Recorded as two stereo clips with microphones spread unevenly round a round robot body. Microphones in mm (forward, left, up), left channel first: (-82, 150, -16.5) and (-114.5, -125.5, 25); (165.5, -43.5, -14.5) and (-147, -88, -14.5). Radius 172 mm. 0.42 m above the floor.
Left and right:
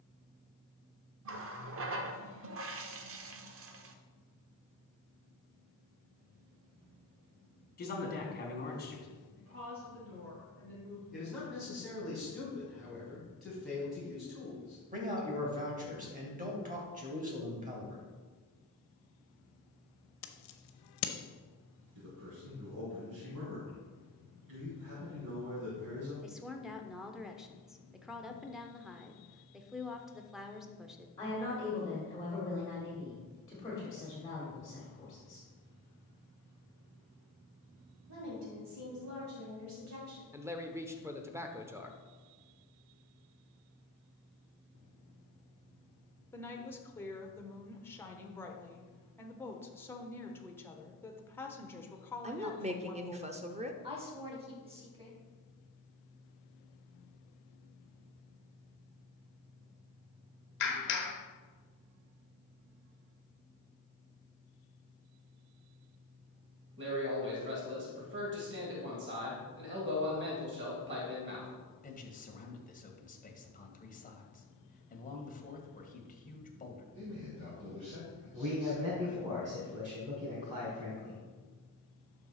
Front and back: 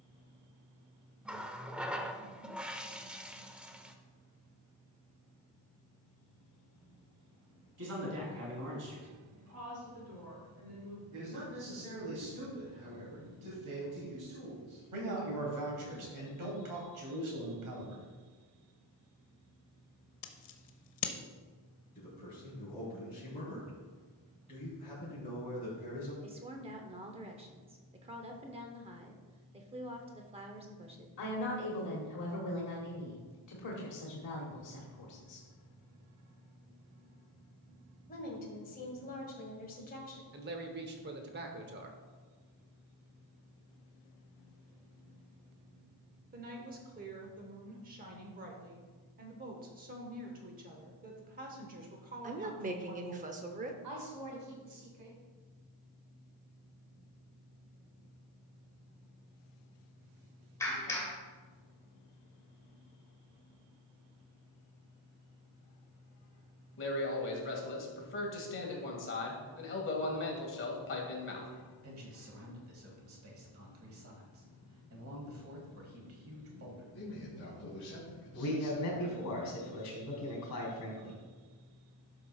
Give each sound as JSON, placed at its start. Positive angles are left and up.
{"t": 1.2, "sound": "a running tap", "azimuth_deg": -85, "distance_m": 0.6}
{"t": 7.8, "sound": "a man speaking", "azimuth_deg": 140, "distance_m": 3.0}
{"t": 9.3, "sound": "a woman speaking", "azimuth_deg": -140, "distance_m": 3.0}
{"t": 11.1, "sound": "a man speaking", "azimuth_deg": 170, "distance_m": 4.0}
{"t": 14.9, "sound": "a man speaking", "azimuth_deg": -160, "distance_m": 3.0}
{"t": 20.2, "sound": "scissors", "azimuth_deg": 50, "distance_m": 0.7}
{"t": 21.9, "sound": "a man speaking", "azimuth_deg": -65, "distance_m": 4.0}
{"t": 26.2, "sound": "a woman speaking", "azimuth_deg": 155, "distance_m": 0.8}
{"t": 31.2, "sound": "a woman speaking", "azimuth_deg": 10, "distance_m": 1.4}
{"t": 38.1, "sound": "a woman speaking", "azimuth_deg": -50, "distance_m": 1.9}
{"t": 40.3, "sound": "a man speaking", "azimuth_deg": 175, "distance_m": 0.9}
{"t": 46.3, "sound": "a woman speaking", "azimuth_deg": 145, "distance_m": 1.0}
{"t": 52.2, "sound": "a woman speaking", "azimuth_deg": -150, "distance_m": 0.8}
{"t": 53.8, "sound": "a woman speaking", "azimuth_deg": -170, "distance_m": 3.0}
{"t": 60.6, "sound": "a clap", "azimuth_deg": 85, "distance_m": 1.4}
{"t": 66.8, "sound": "a man speaking", "azimuth_deg": -40, "distance_m": 2.0}
{"t": 71.8, "sound": "a man speaking", "azimuth_deg": 140, "distance_m": 1.9}
{"t": 76.9, "sound": "a man speaking", "azimuth_deg": -40, "distance_m": 2.5}
{"t": 78.3, "sound": "a man speaking", "azimuth_deg": -25, "distance_m": 3.5}